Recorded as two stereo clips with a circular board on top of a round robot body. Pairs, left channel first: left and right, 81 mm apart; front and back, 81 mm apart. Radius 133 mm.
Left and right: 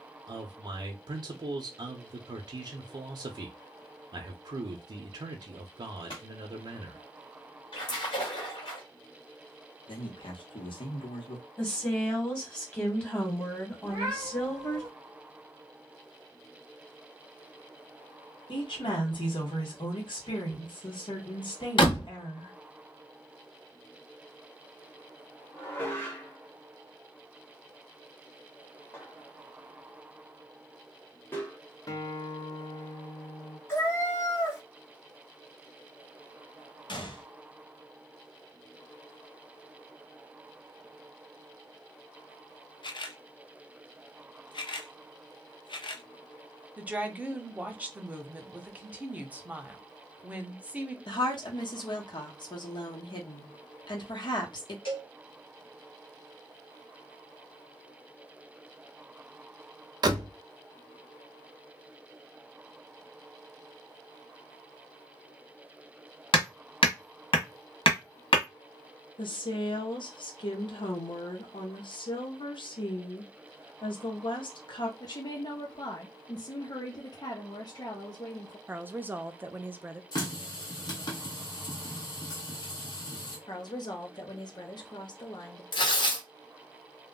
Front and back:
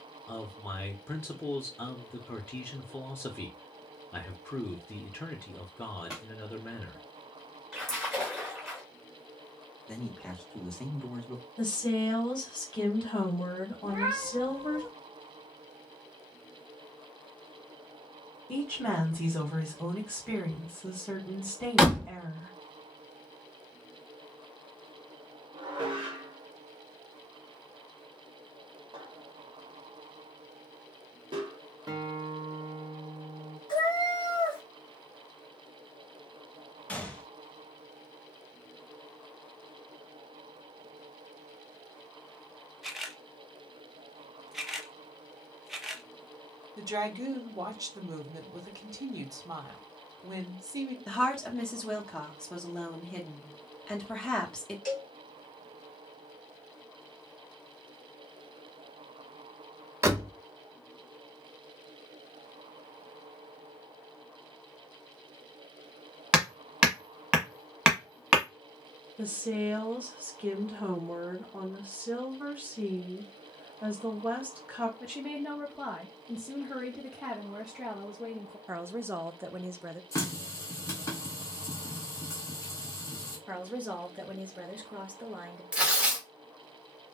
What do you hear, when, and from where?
0.3 s a man speaking: 60° right, 0.6 m
6.1 s a pop: 95° left, 0.7 m
7.7 s a splash: 90° left, 1.2 m
9.9 s a man speaking: 80° left, 0.8 m
11.6 s a woman speaking: 25° left, 1.2 m
13.8 s a cat meowing: 125° right, 0.6 m
18.5 s a woman speaking: 80° left, 1.2 m
21.8 s a door slam: 95° left, 1.3 m
25.5 s dishes clattering: 155° left, 0.7 m
31.9 s a guitar: 135° left, 0.7 m
33.7 s a cat meowing: 30° left, 0.7 m
36.9 s a gunshot: 70° left, 0.6 m
42.8 s a camera shutter: 90° left, 0.6 m
46.8 s a woman speaking: 155° right, 0.9 m
51.1 s a woman speaking: 80° left, 0.9 m
54.9 s a cowbell: 95° left, 1.4 m
60.0 s a door slam: 125° right, 0.5 m
66.3 s hammering: 95° left, 1.4 m
69.2 s a woman speaking: 110° left, 0.7 m
75.0 s a woman speaking: 95° left, 0.8 m
78.7 s a woman speaking: 140° right, 0.6 m
80.1 s a running tap: 50° left, 0.8 m
83.5 s a woman speaking: 110° left, 0.9 m
85.7 s tearing paper: 105° left, 0.8 m